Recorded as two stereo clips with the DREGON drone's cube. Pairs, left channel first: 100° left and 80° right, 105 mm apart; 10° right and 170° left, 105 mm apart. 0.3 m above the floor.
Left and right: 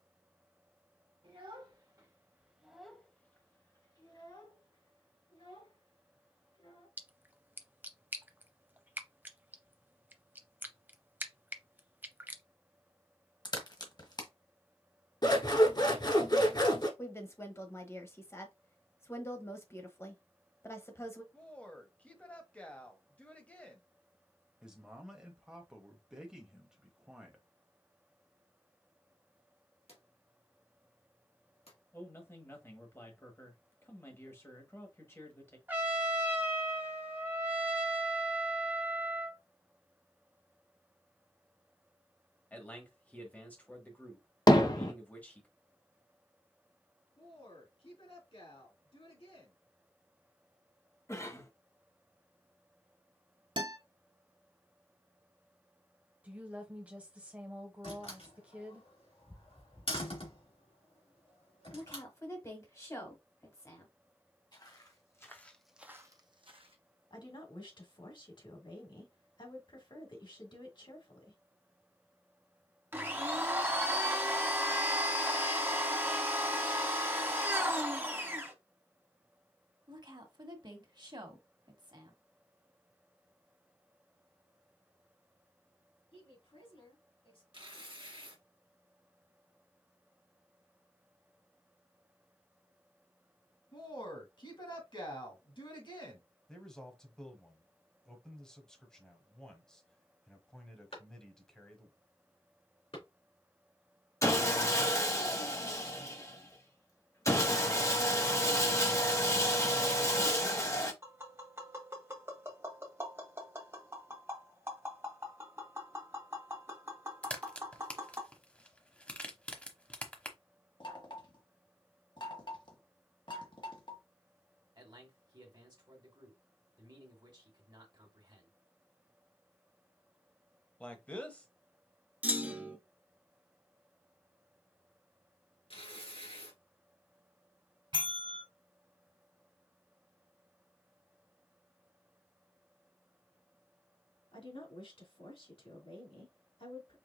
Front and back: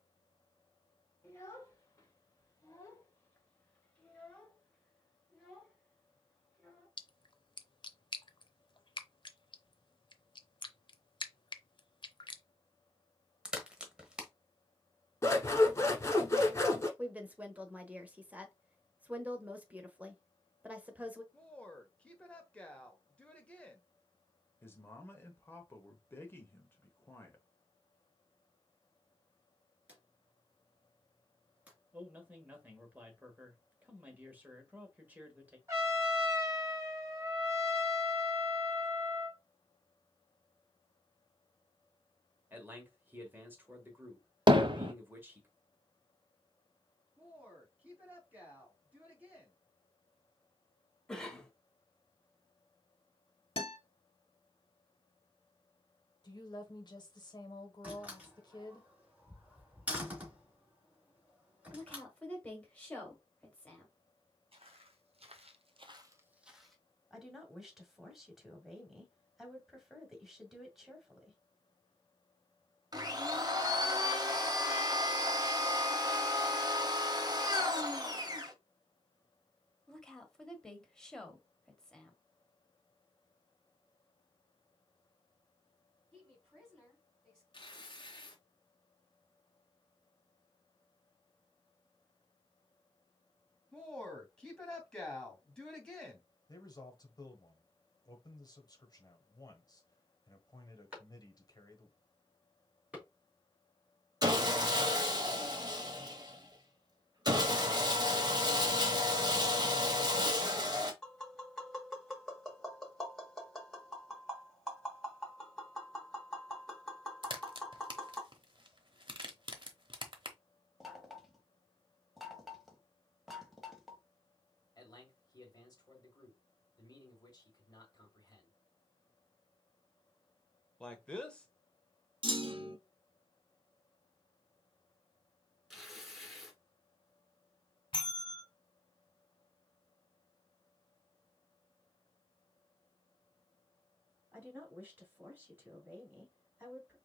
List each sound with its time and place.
1.2 s a child speaking: 70° right, 1.0 m; by 6.9 s 80° left, 2.5 m
7.0 s a splash: 15° right, 0.6 m
13.4 s a crack: 90° left, 1.1 m
15.2 s scissors: 50° left, 1.1 m
17.0 s a woman speaking: 110° left, 0.9 m
21.3 s a woman speaking: 50° left, 1.0 m
24.6 s a man speaking: 10° right, 0.9 m
29.9 s a drawer: 95° left, 1.9 m
31.9 s a man speaking: 115° left, 1.4 m
35.7 s a trumpet: 140° right, 1.4 m
42.5 s a man speaking: 140° left, 1.4 m
44.5 s hammering: 135° left, 0.6 m
47.2 s a woman speaking: 95° left, 2.5 m
51.1 s a cough: 65° left, 1.1 m
53.6 s a guitar: 40° right, 1.4 m
56.2 s a woman speaking: 10° right, 1.4 m
57.8 s a door slam: 90° left, 3 m
61.7 s a woman speaking: 60° left, 1.7 m
64.5 s footsteps: 145° left, 1.5 m; by 66.8 s 100° right, 1.1 m
67.1 s a woman speaking: 80° left, 1.9 m
72.9 s a blender: 145° right, 0.9 m
79.9 s a woman speaking: 95° right, 1.4 m
86.1 s a woman speaking: 85° left, 3 m
87.5 s tearing paper: 50° right, 1.3 m
93.7 s a woman speaking: 75° left, 2.5 m
96.5 s a man speaking: 20° left, 1.3 m
100.9 s a clap: 90° left, 3 m
104.2 s sawing: 140° left, 0.9 m
111.0 s tapping: 95° right, 1.5 m
117.2 s a crack: 170° left, 1.0 m
120.8 s knocking: 80° left, 1.2 m
124.8 s a man speaking: 50° right, 1.6 m
130.8 s a man speaking: 50° left, 0.9 m
132.2 s a clunk: 155° right, 0.7 m
135.7 s tearing paper: 80° left, 1.8 m
137.9 s a bell: 45° right, 1.7 m
144.3 s a woman speaking: 100° left, 3 m